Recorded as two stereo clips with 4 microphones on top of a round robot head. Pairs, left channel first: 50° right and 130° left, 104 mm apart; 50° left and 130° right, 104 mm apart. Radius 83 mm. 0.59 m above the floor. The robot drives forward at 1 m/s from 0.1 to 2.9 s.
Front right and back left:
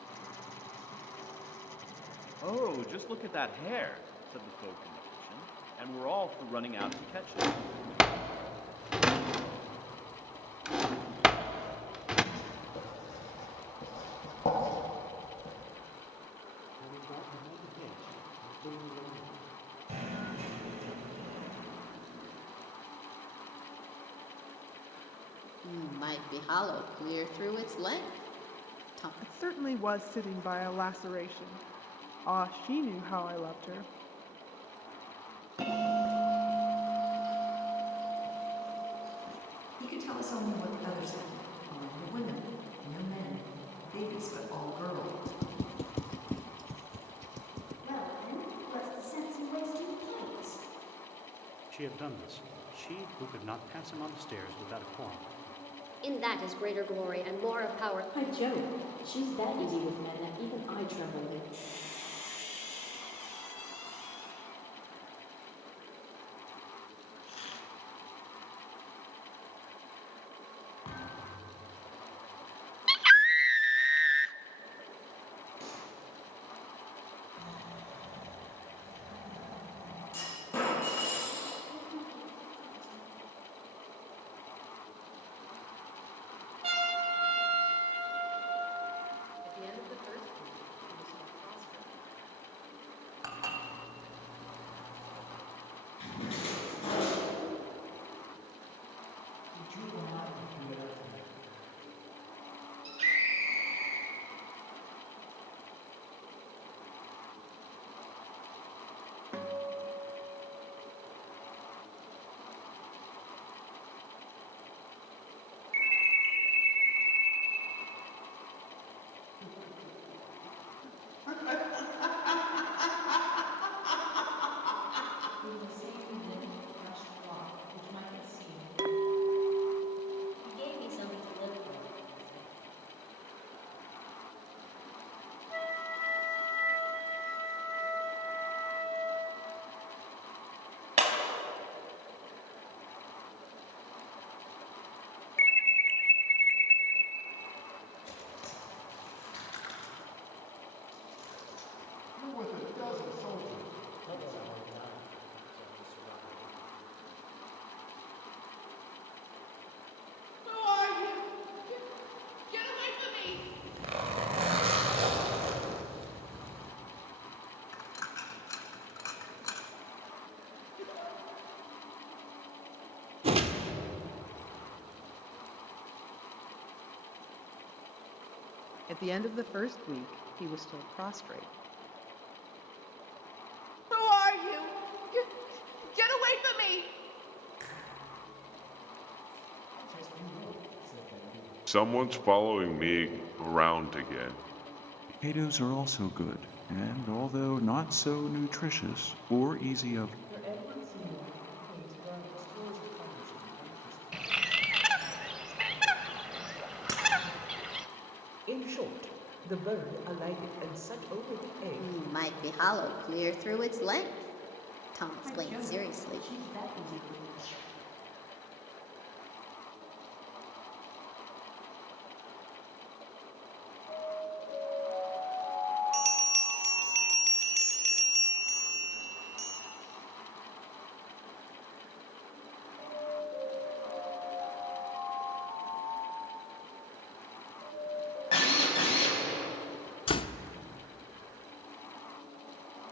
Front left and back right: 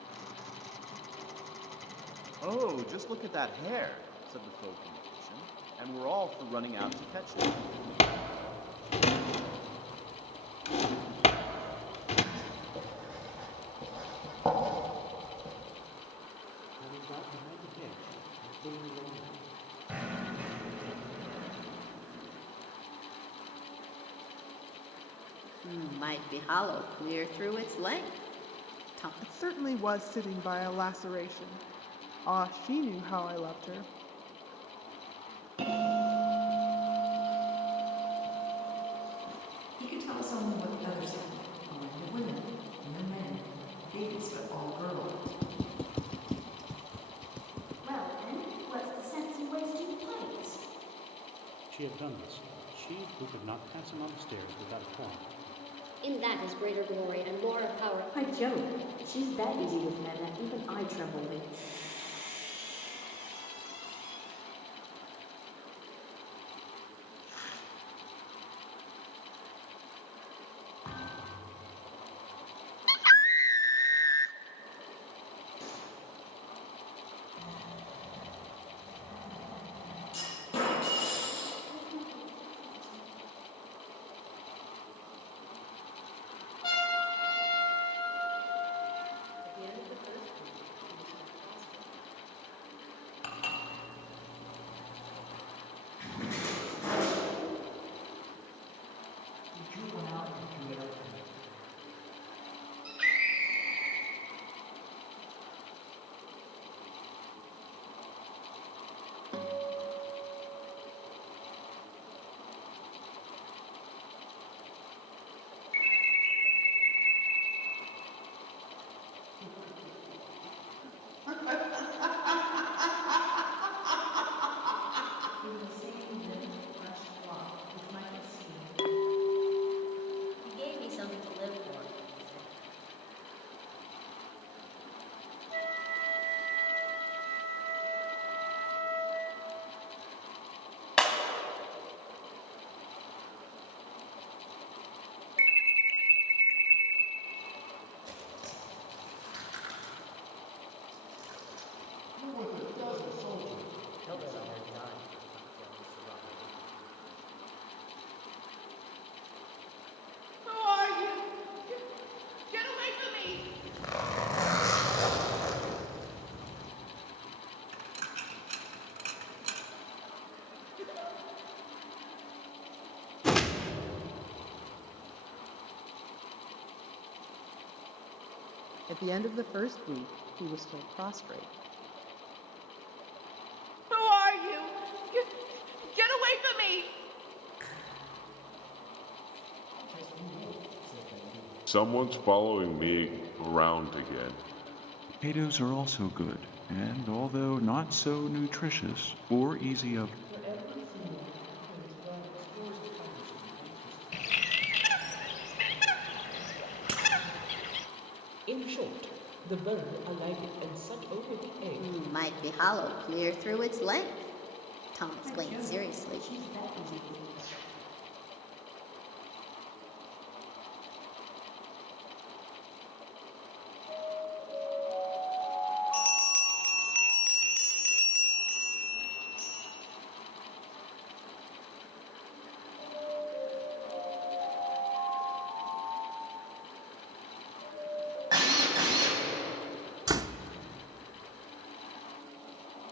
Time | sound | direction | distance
2.4 | a man speaking | 60° right | 1.0 m
6.8 | a drawer | 50° left | 1.1 m
12.3 | writing | 50° right | 8 m
16.8 | a man speaking | 20° right | 2 m
19.9 | knocking | 150° left | 2.5 m
25.6 | a woman speaking | 15° right | 1.4 m
29.2 | a woman speaking | 10° left | 0.7 m
35.6 | a bell | 170° right | 5 m
39.8 | a woman speaking | 10° left | 7 m
45.2 | footsteps | 30° right | 1.5 m
47.8 | a woman speaking | 50° right | 7 m
51.7 | a man speaking | 140° right | 1.4 m
56.0 | a woman speaking | 145° right | 1.9 m
58.1 | a woman speaking | 15° right | 2.5 m
61.5 | a squeak | 60° right | 6 m
67.2 | tearing paper | 20° right | 2 m
70.8 | a thud | 20° right | 8.5 m
72.9 | a scream | 50° left | 0.6 m
75.6 | a gunshot | 105° left | 9 m
77.4 | snoring | 115° left | 9.5 m
80.1 | a clunk | 20° left | 10 m
81.6 | a woman speaking | straight behind | 8 m
86.6 | a trumpet | 100° left | 4.5 m
89.4 | a woman speaking | 150° right | 3.5 m
93.2 | dishes clattering | 75° left | 3 m
96.0 | a splash | 15° right | 6.5 m
99.5 | a man speaking | 25° right | 6 m
102.8 | a scream | 150° left | 7 m
109.3 | a guitar | 165° right | 1.7 m
115.7 | an alarm | 110° left | 8 m
119.4 | laughter | 85° right | 6.5 m
125.4 | a woman speaking | 165° left | 9 m
128.8 | a clink | 80° left | 0.6 m
130.4 | a woman speaking | 45° right | 4 m
135.5 | a flute | 135° right | 4.5 m
141.0 | breaking glass | 130° left | 3.5 m
145.4 | an alarm | 100° right | 1.8 m
148.1 | tearing paper | 75° right | 7.5 m
152.2 | a man speaking | 115° right | 4.5 m
154.1 | a man speaking | 20° right | 3 m
160.5 | a shout | 60° right | 2.5 m
163.3 | a zipper | 105° left | 3 m
167.7 | a dropped coin | 110° right | 1.4 m
170.8 | a giggle | 45° right | 3.5 m
173.2 | a whoosh | 135° left | 1.9 m
178.9 | a woman speaking | 140° right | 0.6 m
183.9 | a shout | 80° right | 0.9 m
187.6 | a crack | 120° left | 10 m
189.8 | a man speaking | 5° left | 4 m
191.7 | a man speaking | 45° left | 0.8 m
195.2 | a man speaking | 5° right | 0.7 m
200.3 | a woman speaking | 165° right | 4 m
202.4 | a man speaking | 165° right | 4.5 m
204.1 | a bird | 50° left | 0.7 m
206.9 | breaking glass | 170° right | 2.5 m
208.5 | a woman speaking | 165° right | 2 m
211.8 | a woman speaking | straight ahead | 1.6 m
215.2 | a woman speaking | 55° left | 4.5 m
217.4 | a gunshot | 65° right | 6 m
223.9 | an alarm | 15° right | 9.5 m
225.9 | a bell | 120° left | 3 m
232.8 | an alarm | 80° left | 8 m
238.3 | a drill | 80° right | 5.5 m
240.1 | a door slam | 80° right | 0.9 m